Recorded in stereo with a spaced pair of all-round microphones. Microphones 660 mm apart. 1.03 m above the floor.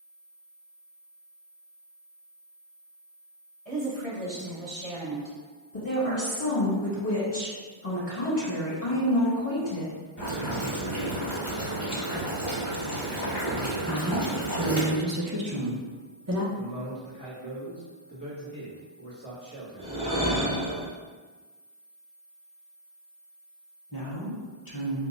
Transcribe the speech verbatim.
It is a privilege to have a share in it. But there are some with which, on the contrary, I am not acquainted. Mister Tristram. Then I... The moment the kite rose, the birds hid or sought shelter. Now, turn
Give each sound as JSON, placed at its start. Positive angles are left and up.
{"t": 3.6, "sound": "a woman speaking", "side_deg": -50, "distance_m": 0.9}
{"t": 5.7, "sound": "a woman speaking", "side_deg": 60, "distance_m": 1.4}
{"t": 10.2, "sound": "boiling", "side_deg": 40, "distance_m": 1.9}
{"t": 13.9, "sound": "a woman speaking", "side_deg": -30, "distance_m": 0.5}
{"t": 16.6, "sound": "a man speaking", "side_deg": 30, "distance_m": 1.5}
{"t": 19.8, "sound": "a whoosh", "side_deg": -10, "distance_m": 0.7}
{"t": 23.9, "sound": "a woman speaking", "side_deg": 35, "distance_m": 0.8}